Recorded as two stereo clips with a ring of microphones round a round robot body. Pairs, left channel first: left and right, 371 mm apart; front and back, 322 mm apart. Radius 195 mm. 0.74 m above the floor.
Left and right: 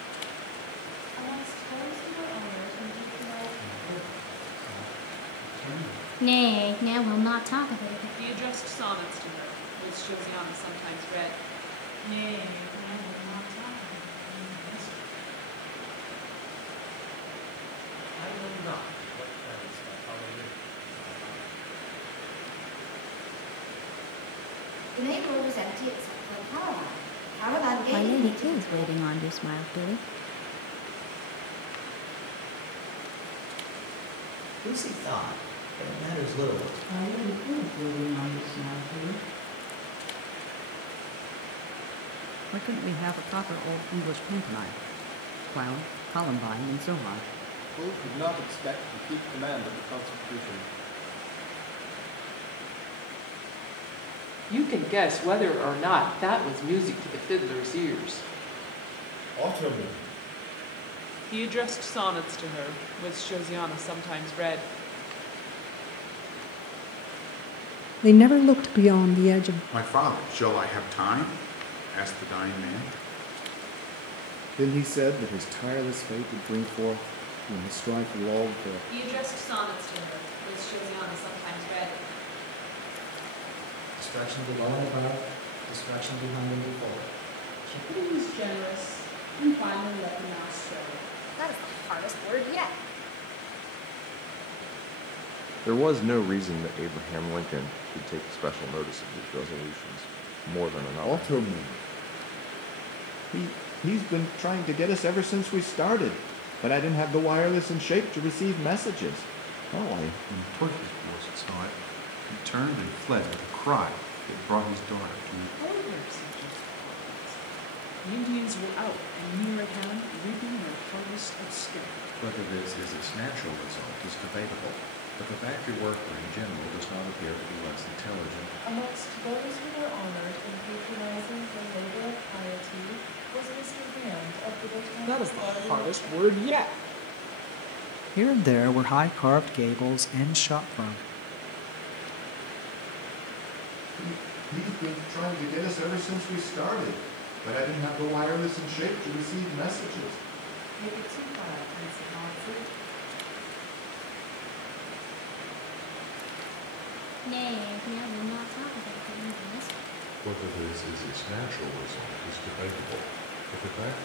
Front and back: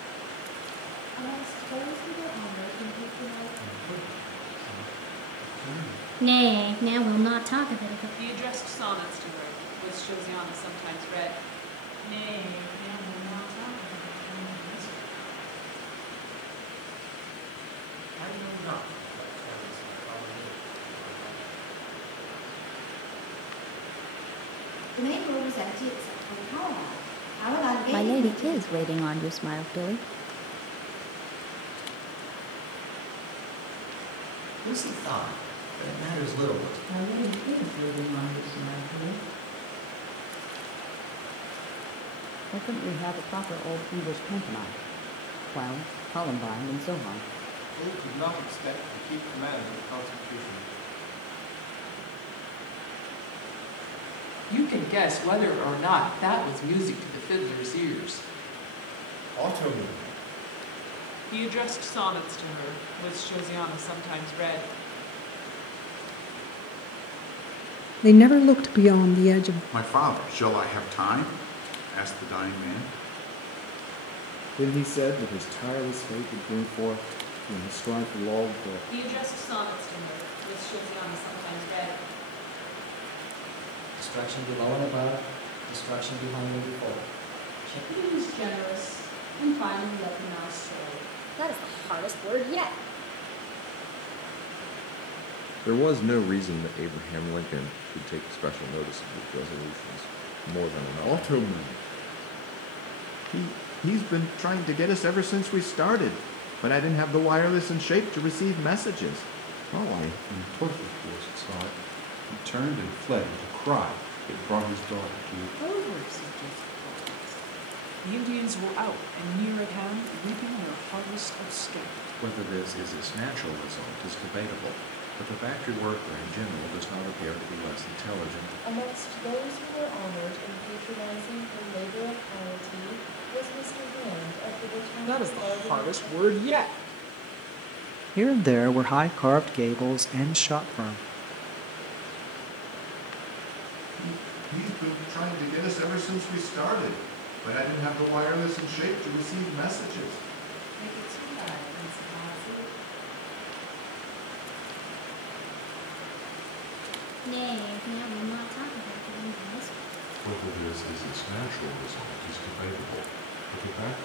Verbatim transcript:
Nay, now we'll not talk of it again. He addressed sonnets to her, which Josiana sometimes read. Nay, now we'll not talk of it again. I will not. The neighbor was empty except for the caravan. Caravan gave My lady is waiting on you, smiled Billy. Lucy thought, but it matters little. My lady is waiting on you, smiled Billy. Why couldn't we have a proper old English pantomime? Twilight, Columbine, and so on. We could not expect to keep command of the Constitution. You can guess whether or not that was music to the fiddler's ears. Autumn. He addressed sonnets to her, which Josiana sometimes read. They never looked beyond the edge of... My father, shall I have time? Asked the dying man. Then he said that his tireless fate would bring forth, when his strife lulled for... He addressed sonnets to her, which Josiana sometimes read. Destruction below and above, destruction behind and before. Chickadee is generous, and finally let the mouse show. That is the hardest word yet. There was no reason that Abraham Lincoln should take special notice of his resolutions, more than another. Alderman. He, he's been trying to get us ever since we started, but I didn't have the wireless in shape to receive messages. Oh, I... In perfect was its heart. He turned and fled with a cry that brought his daughter to it. Over, suggested Hawkins. The Indians were out and near at hand, reaping their harvest of strength. Whether this is its natural result is debatable, but the factory worker in general does not appear to be less intelligent. Amongst those who were honored in patronizing the labor of piety was Mister Hand of the Richmond. That is the hardest word yet. Here and there were high carved gables and shot from. He, he's been trying to get us ever since we started, but I didn't have the wireless in shape to receive messages. Take it too high, Mister Maxie. Nay, now we'll not talk about the English. Whether this is its natural result is debatable, but the fact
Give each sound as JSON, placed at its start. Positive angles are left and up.
{"t": 1.2, "sound": "a woman speaking", "azimuth_deg": -45, "distance_m": 5.0}
{"t": 3.6, "sound": "a man speaking", "azimuth_deg": -160, "distance_m": 6.0}
{"t": 6.2, "sound": "a woman speaking", "azimuth_deg": 130, "distance_m": 1.4}
{"t": 8.2, "sound": "a woman speaking", "azimuth_deg": -140, "distance_m": 1.5}
{"t": 12.0, "sound": "a woman speaking", "azimuth_deg": -140, "distance_m": 5.5}
{"t": 18.2, "sound": "a man speaking", "azimuth_deg": 170, "distance_m": 3.5}
{"t": 25.0, "sound": "a woman speaking", "azimuth_deg": -50, "distance_m": 4.5}
{"t": 27.9, "sound": "a woman speaking", "azimuth_deg": 90, "distance_m": 0.5}
{"t": 34.6, "sound": "a man speaking", "azimuth_deg": -160, "distance_m": 3.5}
{"t": 36.9, "sound": "a woman speaking", "azimuth_deg": -170, "distance_m": 8.5}
{"t": 42.5, "sound": "a man speaking", "azimuth_deg": -75, "distance_m": 0.7}
{"t": 47.8, "sound": "a man speaking", "azimuth_deg": -15, "distance_m": 2.0}
{"t": 54.5, "sound": "a woman speaking", "azimuth_deg": 5, "distance_m": 2.0}
{"t": 59.4, "sound": "a man speaking", "azimuth_deg": -160, "distance_m": 3.0}
{"t": 61.3, "sound": "a woman speaking", "azimuth_deg": 0, "distance_m": 1.3}
{"t": 68.0, "sound": "a woman speaking", "azimuth_deg": 40, "distance_m": 0.5}
{"t": 69.7, "sound": "a man speaking", "azimuth_deg": 35, "distance_m": 1.8}
{"t": 74.6, "sound": "a man speaking", "azimuth_deg": -50, "distance_m": 0.7}
{"t": 78.9, "sound": "a woman speaking", "azimuth_deg": -45, "distance_m": 3.5}
{"t": 84.0, "sound": "a man speaking", "azimuth_deg": -145, "distance_m": 3.0}
{"t": 87.9, "sound": "a woman speaking", "azimuth_deg": -155, "distance_m": 2.0}
{"t": 91.4, "sound": "a woman speaking", "azimuth_deg": 105, "distance_m": 1.6}
{"t": 95.7, "sound": "a man speaking", "azimuth_deg": 0, "distance_m": 0.5}
{"t": 101.0, "sound": "a man speaking", "azimuth_deg": 15, "distance_m": 0.6}
{"t": 103.3, "sound": "a man speaking", "azimuth_deg": 25, "distance_m": 0.6}
{"t": 110.3, "sound": "a man speaking", "azimuth_deg": -115, "distance_m": 1.3}
{"t": 115.6, "sound": "a woman speaking", "azimuth_deg": 60, "distance_m": 1.4}
{"t": 118.0, "sound": "a woman speaking", "azimuth_deg": 150, "distance_m": 1.3}
{"t": 122.2, "sound": "a man speaking", "azimuth_deg": 140, "distance_m": 1.8}
{"t": 128.7, "sound": "a woman speaking", "azimuth_deg": 75, "distance_m": 2.5}
{"t": 135.1, "sound": "a woman speaking", "azimuth_deg": -140, "distance_m": 0.8}
{"t": 138.2, "sound": "a man speaking", "azimuth_deg": 95, "distance_m": 0.6}
{"t": 144.0, "sound": "a man speaking", "azimuth_deg": -170, "distance_m": 9.5}
{"t": 150.8, "sound": "a woman speaking", "azimuth_deg": -165, "distance_m": 6.0}
{"t": 157.2, "sound": "a woman speaking", "azimuth_deg": 35, "distance_m": 1.3}
{"t": 160.2, "sound": "a man speaking", "azimuth_deg": -20, "distance_m": 3.0}